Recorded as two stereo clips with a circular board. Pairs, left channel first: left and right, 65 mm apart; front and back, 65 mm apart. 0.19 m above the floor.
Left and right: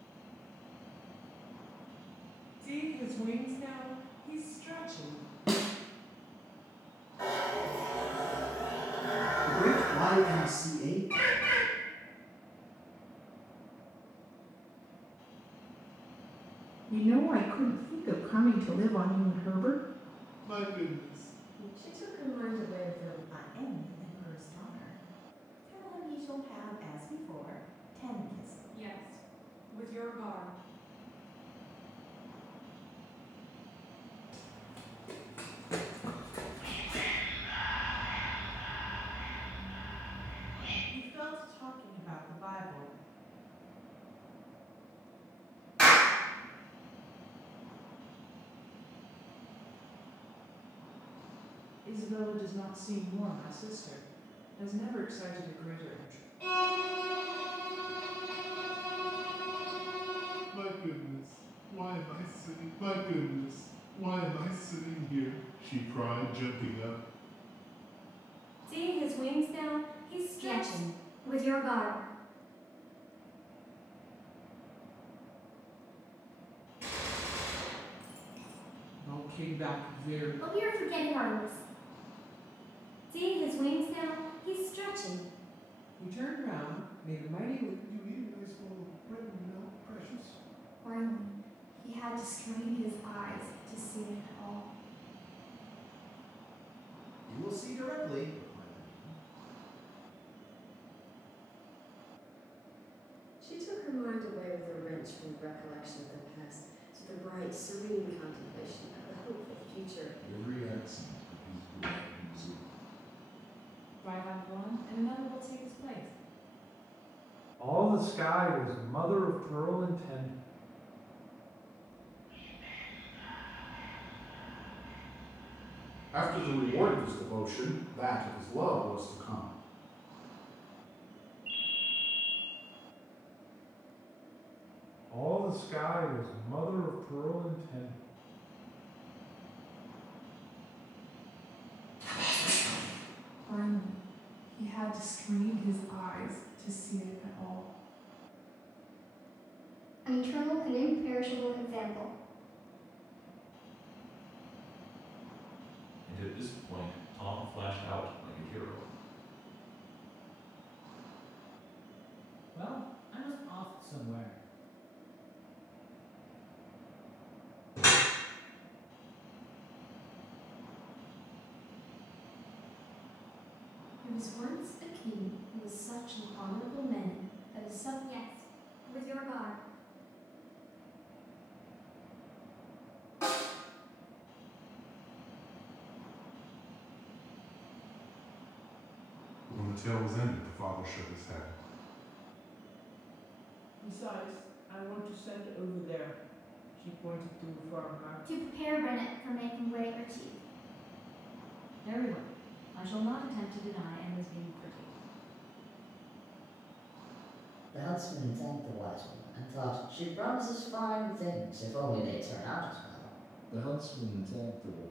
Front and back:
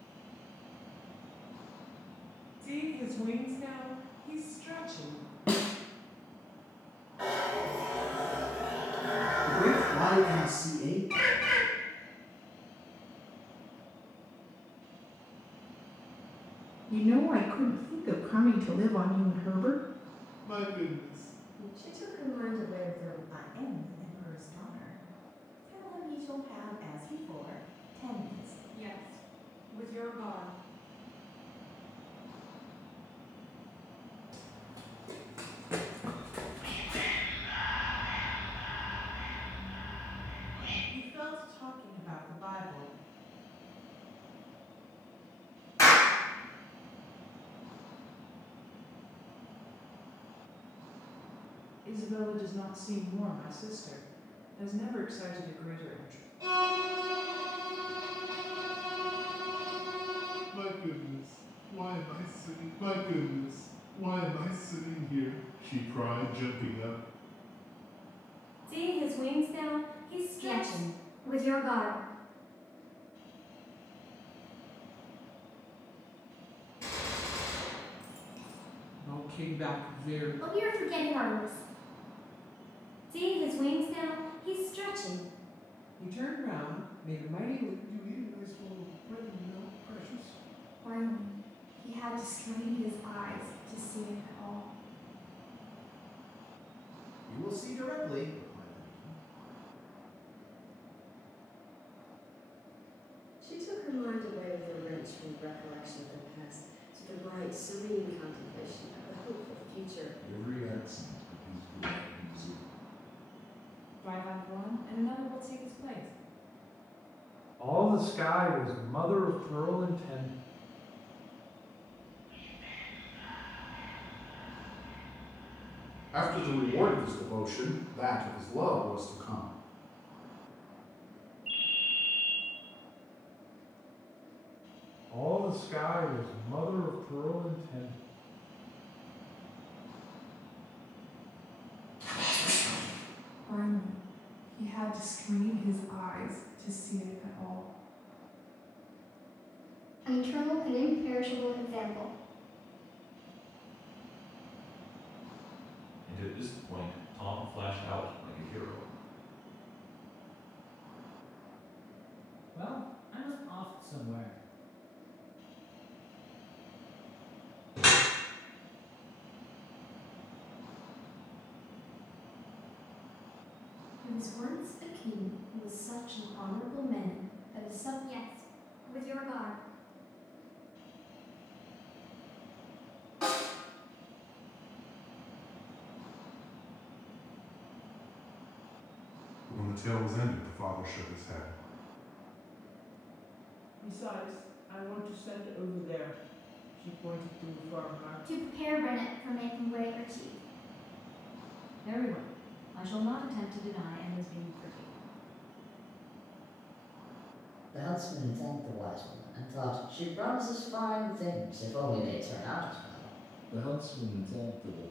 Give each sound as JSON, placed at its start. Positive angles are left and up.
{"t": 2.6, "sound": "a woman speaking", "azimuth_deg": 160, "distance_m": 1.7}
{"t": 5.5, "sound": "a snare drum", "azimuth_deg": 10, "distance_m": 0.5}
{"t": 7.2, "sound": "a zipper", "azimuth_deg": 105, "distance_m": 1.3}
{"t": 9.5, "sound": "a man speaking", "azimuth_deg": 25, "distance_m": 1.4}
{"t": 11.1, "sound": "a bird", "azimuth_deg": 90, "distance_m": 0.6}
{"t": 16.9, "sound": "a woman speaking", "azimuth_deg": 70, "distance_m": 1.2}
{"t": 20.4, "sound": "a man speaking", "azimuth_deg": -25, "distance_m": 1.5}
{"t": 21.8, "sound": "a woman speaking", "azimuth_deg": -95, "distance_m": 1.3}
{"t": 23.3, "sound": "a woman speaking", "azimuth_deg": 170, "distance_m": 1.3}
{"t": 28.7, "sound": "a woman speaking", "azimuth_deg": 10, "distance_m": 1.8}
{"t": 34.3, "sound": "running footsteps", "azimuth_deg": -165, "distance_m": 0.8}
{"t": 36.2, "sound": "whispering", "azimuth_deg": -15, "distance_m": 1.5}
{"t": 40.9, "sound": "a woman speaking", "azimuth_deg": -145, "distance_m": 1.0}
{"t": 45.8, "sound": "a clap", "azimuth_deg": 15, "distance_m": 1.7}
{"t": 51.9, "sound": "a woman speaking", "azimuth_deg": -85, "distance_m": 1.1}
{"t": 56.4, "sound": "a violin", "azimuth_deg": 155, "distance_m": 1.1}
{"t": 60.5, "sound": "a man speaking", "azimuth_deg": 55, "distance_m": 1.2}
{"t": 62.8, "sound": "a man speaking", "azimuth_deg": 30, "distance_m": 1.3}
{"t": 68.7, "sound": "a woman speaking", "azimuth_deg": -165, "distance_m": 1.1}
{"t": 70.4, "sound": "a woman speaking", "azimuth_deg": 0, "distance_m": 1.7}
{"t": 76.8, "sound": "a gunshot", "azimuth_deg": -35, "distance_m": 0.8}
{"t": 79.0, "sound": "a woman speaking", "azimuth_deg": -75, "distance_m": 1.6}
{"t": 80.4, "sound": "a woman speaking", "azimuth_deg": 110, "distance_m": 1.1}
{"t": 83.1, "sound": "a woman speaking", "azimuth_deg": 75, "distance_m": 1.4}
{"t": 86.0, "sound": "a woman speaking", "azimuth_deg": 45, "distance_m": 1.1}
{"t": 87.8, "sound": "a man speaking", "azimuth_deg": -45, "distance_m": 1.6}
{"t": 90.8, "sound": "a woman speaking", "azimuth_deg": -165, "distance_m": 1.2}
{"t": 97.3, "sound": "a man speaking", "azimuth_deg": -25, "distance_m": 1.1}
{"t": 103.4, "sound": "a woman speaking", "azimuth_deg": 10, "distance_m": 1.7}
{"t": 110.2, "sound": "a man speaking", "azimuth_deg": 165, "distance_m": 1.8}
{"t": 111.8, "sound": "a cupboard door", "azimuth_deg": -15, "distance_m": 1.5}
{"t": 114.0, "sound": "a woman speaking", "azimuth_deg": 35, "distance_m": 1.2}
{"t": 117.6, "sound": "a man speaking", "azimuth_deg": -90, "distance_m": 1.3}
{"t": 121.8, "sound": "whispering", "azimuth_deg": -130, "distance_m": 1.2}
{"t": 126.1, "sound": "a man speaking", "azimuth_deg": -75, "distance_m": 1.2}
{"t": 131.5, "sound": "a ringtone", "azimuth_deg": -95, "distance_m": 0.9}
{"t": 135.1, "sound": "a man speaking", "azimuth_deg": 50, "distance_m": 1.4}
{"t": 142.0, "sound": "a sneeze", "azimuth_deg": 60, "distance_m": 1.5}
{"t": 143.5, "sound": "a woman speaking", "azimuth_deg": 25, "distance_m": 1.4}
{"t": 150.1, "sound": "a woman speaking", "azimuth_deg": -45, "distance_m": 1.2}
{"t": 156.1, "sound": "a man speaking", "azimuth_deg": 180, "distance_m": 1.2}
{"t": 162.5, "sound": "a man speaking", "azimuth_deg": 40, "distance_m": 1.4}
{"t": 167.8, "sound": "dripping", "azimuth_deg": 100, "distance_m": 1.5}
{"t": 174.0, "sound": "a woman speaking", "azimuth_deg": -10, "distance_m": 1.1}
{"t": 178.0, "sound": "a woman speaking", "azimuth_deg": -90, "distance_m": 1.1}
{"t": 183.2, "sound": "a snare drum", "azimuth_deg": 80, "distance_m": 1.8}
{"t": 189.5, "sound": "a man speaking", "azimuth_deg": 35, "distance_m": 1.9}
{"t": 193.8, "sound": "a woman speaking", "azimuth_deg": 45, "distance_m": 1.8}
{"t": 198.2, "sound": "a woman speaking", "azimuth_deg": 100, "distance_m": 1.3}
{"t": 201.8, "sound": "a woman speaking", "azimuth_deg": -120, "distance_m": 1.2}
{"t": 207.7, "sound": "a man speaking", "azimuth_deg": 70, "distance_m": 1.8}
{"t": 213.5, "sound": "a man speaking", "azimuth_deg": 10, "distance_m": 1.1}